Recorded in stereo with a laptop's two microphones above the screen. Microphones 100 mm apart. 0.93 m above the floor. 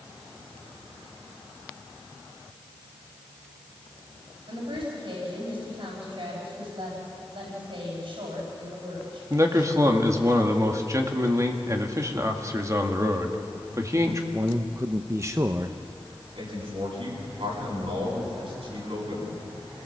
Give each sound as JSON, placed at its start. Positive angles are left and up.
{"t": 4.5, "sound": "a woman speaking", "side_deg": -65, "distance_m": 5.0}
{"t": 9.3, "sound": "a man speaking", "side_deg": -35, "distance_m": 2.0}
{"t": 14.3, "sound": "a man speaking", "side_deg": -30, "distance_m": 0.8}
{"t": 16.4, "sound": "a man speaking", "side_deg": -75, "distance_m": 10.0}